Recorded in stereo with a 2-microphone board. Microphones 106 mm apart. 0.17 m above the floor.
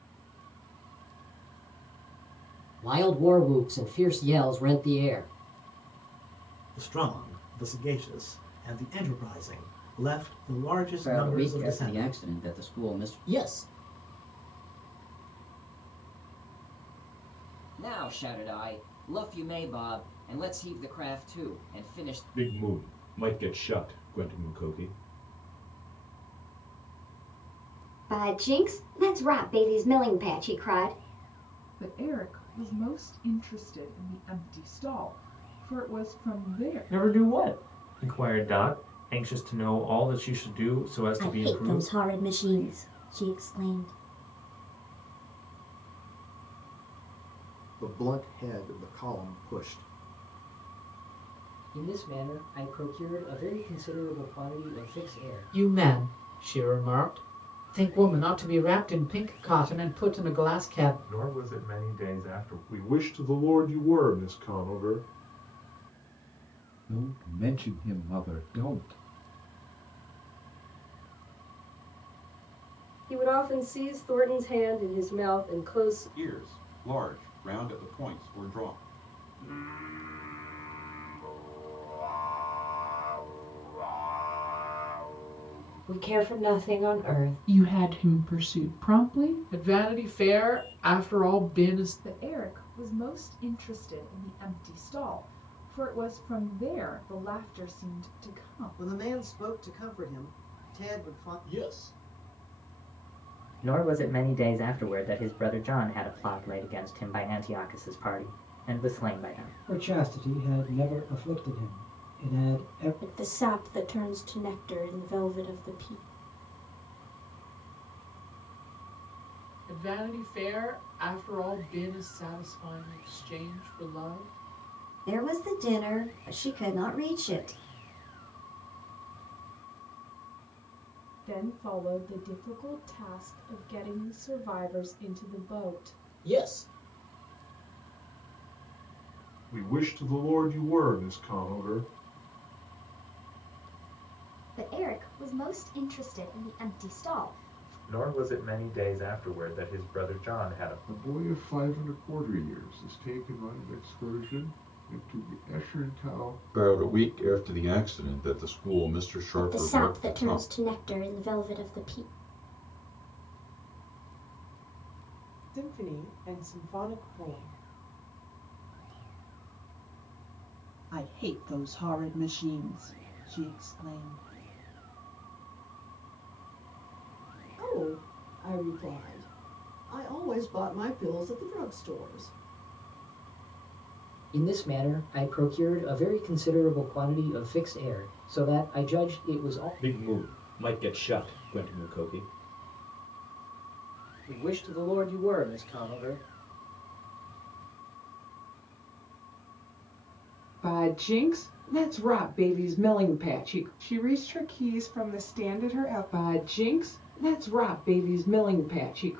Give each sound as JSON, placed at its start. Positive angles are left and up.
{"t": 2.8, "sound": "a man speaking", "side_deg": -30, "distance_m": 1.4}
{"t": 6.8, "sound": "a man speaking", "side_deg": 25, "distance_m": 1.3}
{"t": 11.0, "sound": "a man speaking", "side_deg": 25, "distance_m": 1.7}
{"t": 13.3, "sound": "a man speaking", "side_deg": -40, "distance_m": 1.3}
{"t": 17.8, "sound": "a man speaking", "side_deg": 30, "distance_m": 1.3}
{"t": 22.3, "sound": "a man speaking", "side_deg": 20, "distance_m": 2.0}
{"t": 28.1, "sound": "a woman speaking", "side_deg": -20, "distance_m": 1.2}
{"t": 31.8, "sound": "a woman speaking", "side_deg": 30, "distance_m": 2.5}
{"t": 36.9, "sound": "a man speaking", "side_deg": 15, "distance_m": 1.1}
{"t": 41.2, "sound": "a woman speaking", "side_deg": 25, "distance_m": 1.7}
{"t": 47.8, "sound": "a man speaking", "side_deg": 25, "distance_m": 1.7}
{"t": 51.7, "sound": "a man speaking", "side_deg": 30, "distance_m": 2.5}
{"t": 55.5, "sound": "a man speaking", "side_deg": -10, "distance_m": 1.4}
{"t": 61.1, "sound": "a man speaking", "side_deg": -15, "distance_m": 1.4}
{"t": 62.7, "sound": "a man speaking", "side_deg": 25, "distance_m": 1.5}
{"t": 66.9, "sound": "a man speaking", "side_deg": -10, "distance_m": 1.8}
{"t": 73.1, "sound": "a woman speaking", "side_deg": -30, "distance_m": 1.4}
{"t": 76.2, "sound": "a man speaking", "side_deg": 20, "distance_m": 1.5}
{"t": 79.4, "sound": "singing", "side_deg": 35, "distance_m": 1.4}
{"t": 85.9, "sound": "a woman speaking", "side_deg": 55, "distance_m": 1.9}
{"t": 87.5, "sound": "a woman speaking", "side_deg": 0, "distance_m": 1.7}
{"t": 89.5, "sound": "a woman speaking", "side_deg": 10, "distance_m": 1.6}
{"t": 92.0, "sound": "a woman speaking", "side_deg": 30, "distance_m": 2.5}
{"t": 98.8, "sound": "a man speaking", "side_deg": 35, "distance_m": 1.5}
{"t": 101.5, "sound": "a man speaking", "side_deg": 25, "distance_m": 1.8}
{"t": 103.6, "sound": "a man speaking", "side_deg": 25, "distance_m": 1.1}
{"t": 109.7, "sound": "a man speaking", "side_deg": 20, "distance_m": 1.3}
{"t": 113.0, "sound": "a woman speaking", "side_deg": 25, "distance_m": 1.3}
{"t": 119.7, "sound": "a woman speaking", "side_deg": -5, "distance_m": 1.5}
{"t": 125.1, "sound": "a woman speaking", "side_deg": -25, "distance_m": 1.3}
{"t": 131.3, "sound": "a woman speaking", "side_deg": 50, "distance_m": 2.5}
{"t": 136.2, "sound": "a man speaking", "side_deg": 40, "distance_m": 1.8}
{"t": 139.5, "sound": "a man speaking", "side_deg": 20, "distance_m": 1.6}
{"t": 144.6, "sound": "a woman speaking", "side_deg": 35, "distance_m": 1.5}
{"t": 147.9, "sound": "a man speaking", "side_deg": 30, "distance_m": 2.0}
{"t": 150.9, "sound": "a man speaking", "side_deg": -15, "distance_m": 1.1}
{"t": 156.5, "sound": "a man speaking", "side_deg": -30, "distance_m": 1.7}
{"t": 159.4, "sound": "a woman speaking", "side_deg": 35, "distance_m": 1.3}
{"t": 165.5, "sound": "a woman speaking", "side_deg": 20, "distance_m": 1.7}
{"t": 170.9, "sound": "a woman speaking", "side_deg": -35, "distance_m": 1.9}
{"t": 177.6, "sound": "a woman speaking", "side_deg": -30, "distance_m": 1.5}
{"t": 184.3, "sound": "a man speaking", "side_deg": 30, "distance_m": 1.9}
{"t": 189.8, "sound": "a man speaking", "side_deg": 30, "distance_m": 1.8}
{"t": 194.3, "sound": "a man speaking", "side_deg": 35, "distance_m": 1.7}
{"t": 200.6, "sound": "a woman speaking", "side_deg": 30, "distance_m": 1.6}
{"t": 203.8, "sound": "a woman speaking", "side_deg": -25, "distance_m": 1.3}
{"t": 206.1, "sound": "a woman speaking", "side_deg": 25, "distance_m": 1.7}